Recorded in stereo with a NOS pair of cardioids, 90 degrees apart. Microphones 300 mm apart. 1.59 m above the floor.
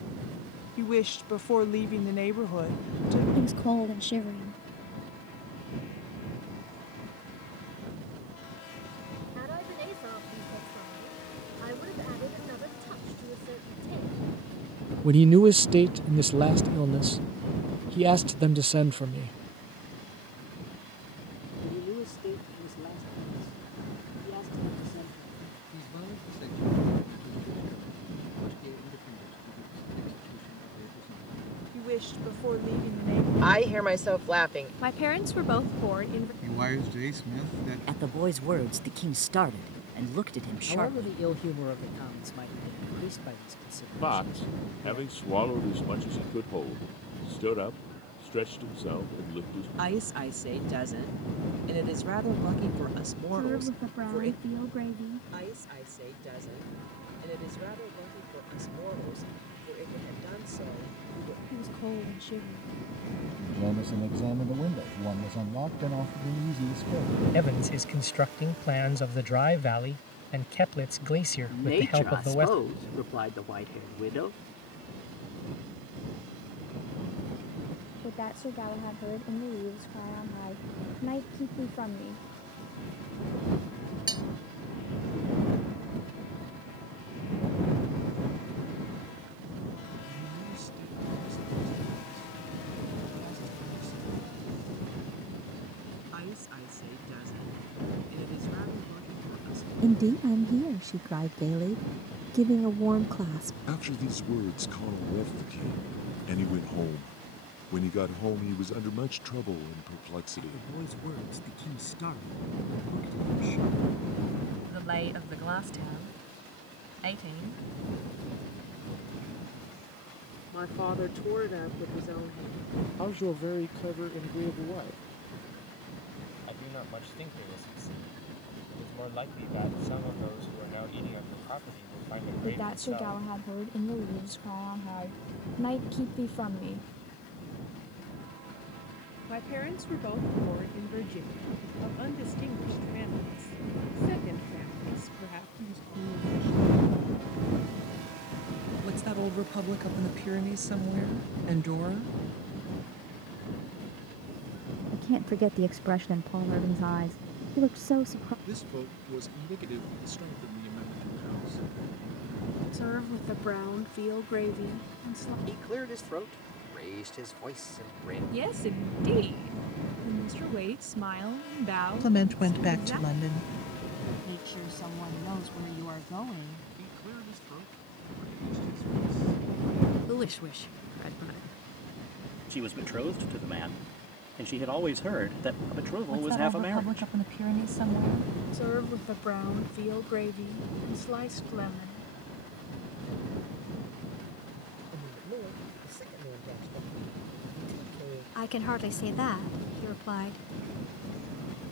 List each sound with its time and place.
0.8 s a woman speaking: 70° left
3.4 s a woman speaking: 25° left
9.3 s a woman speaking: 40° right
15.0 s a man speaking: 20° right
21.6 s a man speaking: 60° left
25.7 s a man speaking: 50° left
31.7 s a woman speaking: 40° right
33.4 s a woman speaking: 5° right
34.8 s a woman speaking: 60° left
36.4 s a man speaking: 35° right
37.9 s a man speaking: 40° right
40.7 s a man speaking: 65° left
44.0 s a man speaking: 20° left
49.8 s a woman speaking: 50° right
53.3 s a woman speaking: 55° right
55.3 s a woman speaking: 35° right
61.5 s a woman speaking: 65° left
63.2 s a man speaking: 20° right
67.3 s a man speaking: 30° left
71.5 s a man speaking: 70° left
78.0 s a woman speaking: 25° left
84.1 s cutlery clinking: 15° right
90.0 s a man speaking: 60° right
96.1 s a woman speaking: 50° right
99.8 s a woman speaking: 10° right
103.7 s a man speaking: 65° left
110.4 s a man speaking: 35° left
114.7 s a woman speaking: 45° right
120.5 s a woman speaking: 50° left
123.0 s a man speaking: 20° left
126.4 s a man speaking: 20° left
132.4 s a woman speaking: 20° left
139.3 s a woman speaking: 30° left
145.6 s a woman speaking: 35° right
148.8 s a woman speaking: 35° right
154.9 s a woman speaking: 45° right
158.4 s a man speaking: 55° right
162.7 s a woman speaking: 55° left
165.5 s a man speaking: straight ahead
168.3 s a woman speaking: 55° right
172.0 s a woman speaking: 30° left
174.2 s a woman speaking: 15° left
176.8 s a man speaking: 70° right
180.1 s a woman speaking: 55° left
182.5 s a man speaking: 10° right
186.1 s a woman speaking: 70° right
188.5 s a woman speaking: 70° left
194.9 s a man speaking: 40° right
198.3 s a woman speaking: 50° left